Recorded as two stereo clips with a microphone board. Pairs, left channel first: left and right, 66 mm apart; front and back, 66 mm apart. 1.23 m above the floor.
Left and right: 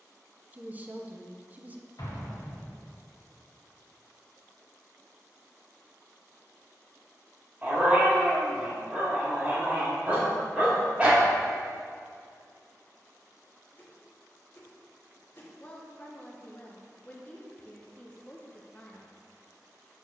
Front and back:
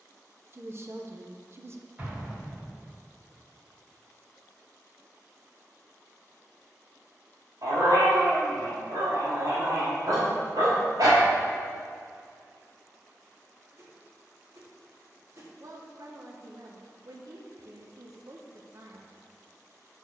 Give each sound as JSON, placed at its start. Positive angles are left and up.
{"t": 0.5, "sound": "a woman speaking", "azimuth_deg": -145, "distance_m": 0.7}
{"t": 2.0, "sound": "an explosion", "azimuth_deg": 110, "distance_m": 1.9}
{"t": 7.6, "sound": "a dog barking", "azimuth_deg": -155, "distance_m": 2.0}
{"t": 13.8, "sound": "a whoosh", "azimuth_deg": 145, "distance_m": 1.3}
{"t": 15.6, "sound": "a woman speaking", "azimuth_deg": 155, "distance_m": 0.7}